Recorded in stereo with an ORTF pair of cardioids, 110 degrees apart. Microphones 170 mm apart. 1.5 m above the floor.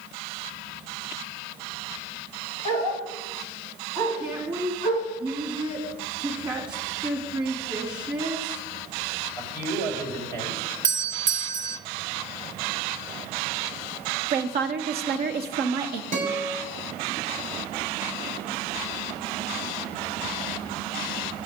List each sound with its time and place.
2.6 s a dog barking: 65° right, 3 m; by 5.1 s 70° right, 6.5 m
4.2 s a woman speaking: 25° right, 3 m
9.4 s a man speaking: 65° right, 7 m
10.8 s a doorbell: 50° right, 0.6 m
14.3 s a woman speaking: 65° right, 1.0 m
16.1 s a guitar: 50° right, 5 m